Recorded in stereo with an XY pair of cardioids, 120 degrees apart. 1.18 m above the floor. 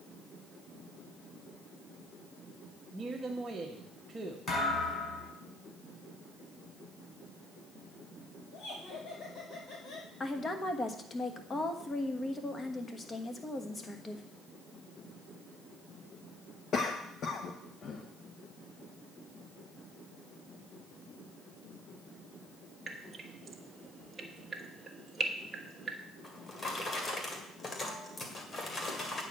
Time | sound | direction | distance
2.9 | a man speaking | 25° right | 1.1 m
4.5 | a thud | 35° left | 6 m
8.5 | laughter | 60° left | 6 m
10.2 | a woman speaking | 25° left | 1.3 m
16.7 | a cough | 50° left | 0.8 m
22.9 | dripping | 25° right | 1.4 m
26.2 | a drawer | 35° left | 2.0 m